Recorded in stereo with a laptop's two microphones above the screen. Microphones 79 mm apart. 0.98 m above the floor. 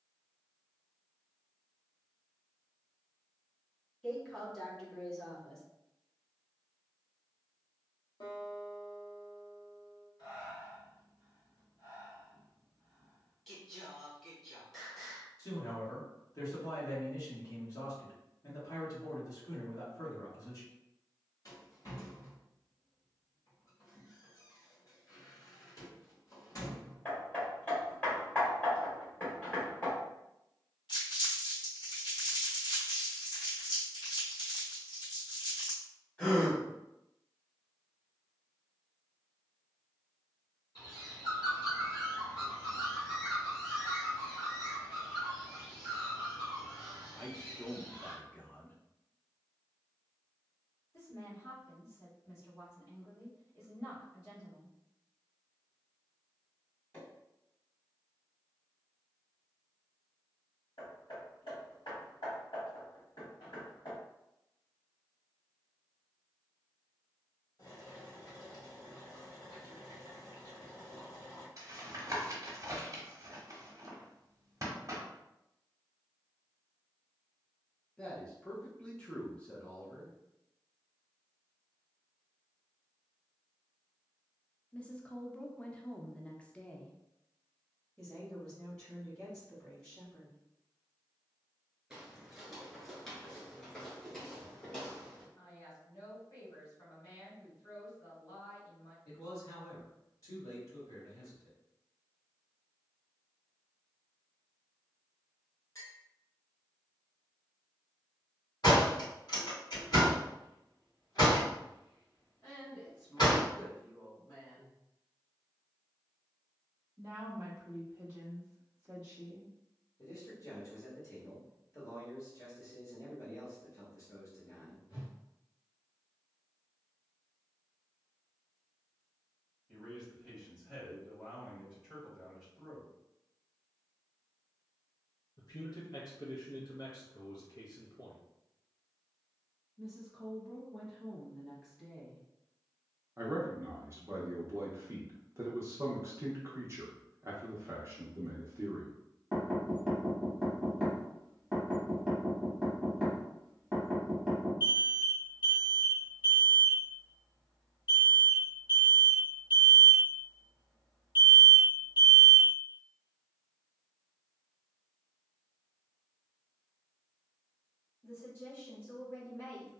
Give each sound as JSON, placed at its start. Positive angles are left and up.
{"t": 4.0, "sound": "a woman speaking", "side_deg": 5, "distance_m": 0.7}
{"t": 8.2, "sound": "a guitar", "side_deg": 70, "distance_m": 0.8}
{"t": 10.2, "sound": "breathing", "side_deg": 70, "distance_m": 1.8}
{"t": 13.5, "sound": "singing", "side_deg": 0, "distance_m": 0.7}
{"t": 15.4, "sound": "a man speaking", "side_deg": 45, "distance_m": 1.1}
{"t": 21.4, "sound": "a rattle", "side_deg": 45, "distance_m": 1.2}
{"t": 27.1, "sound": "hammering", "side_deg": 25, "distance_m": 1.0}
{"t": 30.9, "sound": "crumpling", "side_deg": 70, "distance_m": 1.3}
{"t": 36.2, "sound": "a gasp", "side_deg": 25, "distance_m": 1.2}
{"t": 40.8, "sound": "a bird", "side_deg": 55, "distance_m": 1.6}
{"t": 47.1, "sound": "a man speaking", "side_deg": 20, "distance_m": 0.6}
{"t": 50.9, "sound": "a woman speaking", "side_deg": 45, "distance_m": 1.4}
{"t": 56.9, "sound": "a pop", "side_deg": 30, "distance_m": 1.7}
{"t": 60.8, "sound": "hammering", "side_deg": 75, "distance_m": 1.5}
{"t": 67.6, "sound": "boiling", "side_deg": 55, "distance_m": 1.2}
{"t": 71.6, "sound": "tapping", "side_deg": -45, "distance_m": 0.9}
{"t": 78.0, "sound": "a man speaking", "side_deg": 10, "distance_m": 0.5}
{"t": 84.7, "sound": "a woman speaking", "side_deg": 15, "distance_m": 0.6}
{"t": 88.0, "sound": "a woman speaking", "side_deg": 15, "distance_m": 1.5}
{"t": 91.9, "sound": "footsteps", "side_deg": -10, "distance_m": 1.0}
{"t": 95.4, "sound": "a woman speaking", "side_deg": 60, "distance_m": 2.0}
{"t": 99.0, "sound": "a man speaking", "side_deg": 45, "distance_m": 1.7}
{"t": 105.8, "sound": "a clink", "side_deg": 40, "distance_m": 1.2}
{"t": 108.6, "sound": "a door slam", "side_deg": 65, "distance_m": 1.7}
{"t": 112.4, "sound": "a woman speaking", "side_deg": 35, "distance_m": 1.3}
{"t": 117.0, "sound": "a woman speaking", "side_deg": -20, "distance_m": 0.7}
{"t": 120.0, "sound": "a man speaking", "side_deg": 40, "distance_m": 1.0}
{"t": 124.9, "sound": "a whoosh", "side_deg": 55, "distance_m": 1.6}
{"t": 129.7, "sound": "a man speaking", "side_deg": 5, "distance_m": 1.1}
{"t": 135.4, "sound": "a man speaking", "side_deg": 60, "distance_m": 0.6}
{"t": 139.8, "sound": "a woman speaking", "side_deg": -5, "distance_m": 0.9}
{"t": 143.2, "sound": "a man speaking", "side_deg": -35, "distance_m": 0.5}
{"t": 149.3, "sound": "knocking", "side_deg": -10, "distance_m": 0.9}
{"t": 154.6, "sound": "an alarm", "side_deg": 65, "distance_m": 1.3}
{"t": 168.0, "sound": "a woman speaking", "side_deg": 30, "distance_m": 1.0}